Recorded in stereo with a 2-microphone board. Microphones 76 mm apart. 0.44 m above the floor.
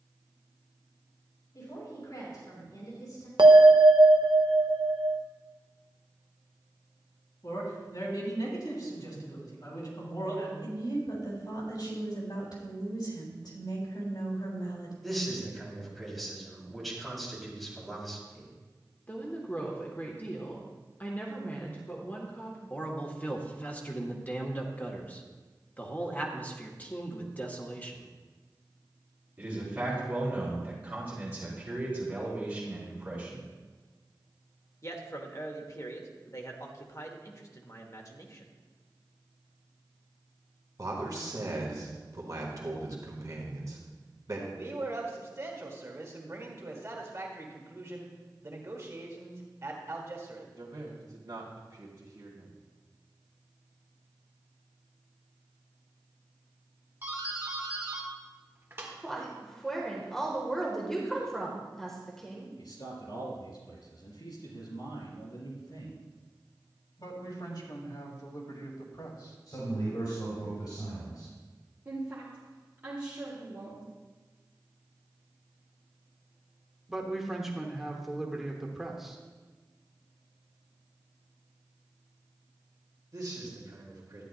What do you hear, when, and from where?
1.5 s a woman speaking: 60° left (ahead or behind), 2.5 m
3.4 s a bell: 70° right (ahead or behind), 0.7 m
7.4 s a man speaking: 60° left (ahead or behind), 3 m
10.6 s a woman speaking: 65° left (ahead or behind), 3.5 m
15.0 s a man speaking: centre (ahead or behind), 2.5 m
19.1 s a woman speaking: 25° left (ahead or behind), 0.9 m
22.7 s a man speaking: 20° left (ahead or behind), 0.9 m
29.4 s a man speaking: 20° right (ahead or behind), 4.5 m
34.8 s a man speaking: 45° left (ahead or behind), 0.9 m
40.8 s a man speaking: 50° right (ahead or behind), 1.3 m
44.5 s a man speaking: 40° right (ahead or behind), 1.7 m
50.6 s a man speaking: 50° right (ahead or behind), 1.7 m
57.0 s a doorbell: 30° right (ahead or behind), 1.3 m
59.0 s a woman speaking: 5° left (ahead or behind), 1.2 m
62.6 s a man speaking: 70° left (ahead or behind), 3 m
67.0 s a man speaking: 65° left (ahead or behind), 1.9 m
69.5 s a man speaking: 65° left (ahead or behind), 3 m
71.8 s a woman speaking: 25° right (ahead or behind), 1.6 m
76.9 s a man speaking: 5° right (ahead or behind), 1.0 m
83.1 s a man speaking: 50° right (ahead or behind), 1.8 m